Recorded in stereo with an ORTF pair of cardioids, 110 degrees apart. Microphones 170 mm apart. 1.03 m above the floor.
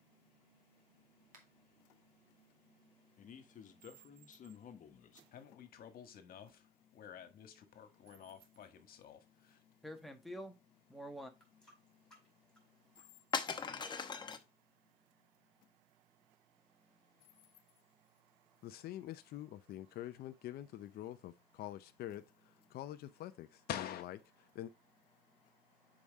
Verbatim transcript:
beneath his deference and humbleness. Haven't we troubles enough? Whereat Mister Parker went off by himself. Herr Pamphile, more one. The same is true of the encouragement given to the growth of college spirit, college athletics, and the like, in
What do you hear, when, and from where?
1.3 s a finger snap: 50° right, 2.5 m
3.2 s a man speaking: 50° left, 1.4 m
5.3 s a man speaking: 60° left, 1.6 m
9.8 s a man speaking: straight ahead, 1.3 m
11.4 s a running tap: 5° left, 4.5 m
13.3 s breaking glass: 25° left, 0.9 m
18.6 s a man speaking: 70° left, 0.6 m
23.7 s a gunshot: 70° left, 1.0 m